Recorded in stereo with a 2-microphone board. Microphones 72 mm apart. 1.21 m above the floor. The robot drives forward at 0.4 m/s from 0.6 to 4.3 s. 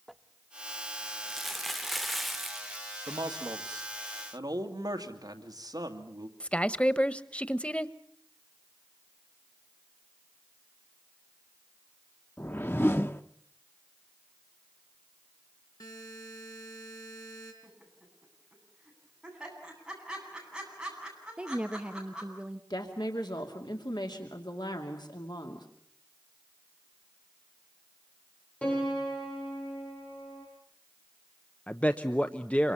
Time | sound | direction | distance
0.1 | crumpling | centre (ahead or behind) | 0.8 m
3.1 | a man speaking | 75° right (ahead or behind) | 2 m
6.4 | a man speaking | 15° left (ahead or behind) | 1.0 m
12.4 | a whoosh | 30° left (ahead or behind) | 0.8 m
15.8 | a buzzer | 60° left (ahead or behind) | 3.5 m
17.6 | laughter | 10° right (ahead or behind) | 9.5 m
21.4 | a woman speaking | 15° right (ahead or behind) | 1.1 m
22.7 | a woman speaking | 75° left (ahead or behind) | 2.5 m
28.6 | a piano | 15° left (ahead or behind) | 9 m
31.7 | a man speaking | 20° left (ahead or behind) | 0.8 m